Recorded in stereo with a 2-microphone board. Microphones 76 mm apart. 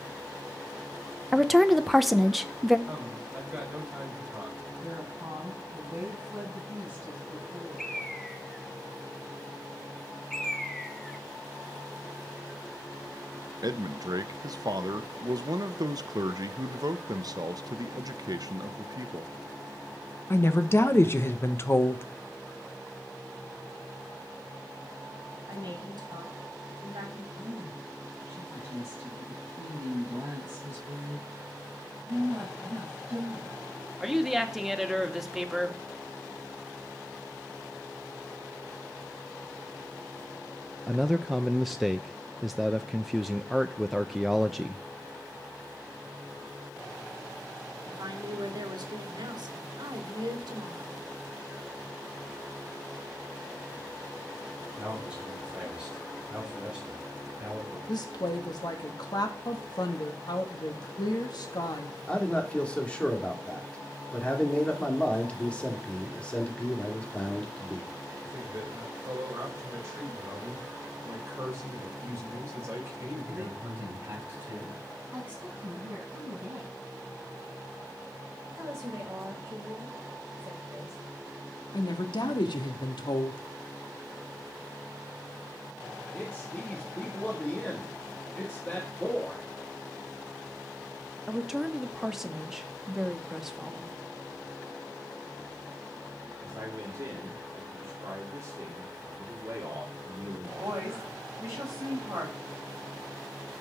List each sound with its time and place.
1.3 s a woman speaking: centre (ahead or behind), 0.8 m
2.9 s a man speaking: 20° right (ahead or behind), 5.5 m
4.7 s a woman speaking: 25° right (ahead or behind), 8.5 m
7.8 s a bird: 10° left (ahead or behind), 1.1 m
13.6 s a man speaking: 60° right (ahead or behind), 0.8 m
20.3 s a woman speaking: 35° left (ahead or behind), 1.0 m
25.5 s a woman speaking: 70° right (ahead or behind), 3.5 m
27.4 s a woman speaking: 35° right (ahead or behind), 7.5 m
34.0 s a woman speaking: 5° right (ahead or behind), 1.4 m
40.9 s a man speaking: centre (ahead or behind), 0.5 m
47.9 s a woman speaking: 70° right (ahead or behind), 2.5 m
54.8 s a man speaking: 15° right (ahead or behind), 5 m
57.9 s a woman speaking: 70° left (ahead or behind), 1.8 m
62.1 s a man speaking: 15° left (ahead or behind), 2.5 m
68.2 s a man speaking: 40° right (ahead or behind), 5 m
73.2 s a man speaking: 30° right (ahead or behind), 5.5 m
75.1 s a woman speaking: 25° right (ahead or behind), 8.5 m
78.5 s a woman speaking: 40° right (ahead or behind), 5.5 m
81.7 s a woman speaking: 85° left, 1.6 m
86.1 s a man speaking: 15° left (ahead or behind), 2.5 m
91.3 s a woman speaking: 5° right (ahead or behind), 1.3 m
96.4 s a man speaking: 40° right (ahead or behind), 2.5 m
100.6 s a woman speaking: 40° right (ahead or behind), 6.5 m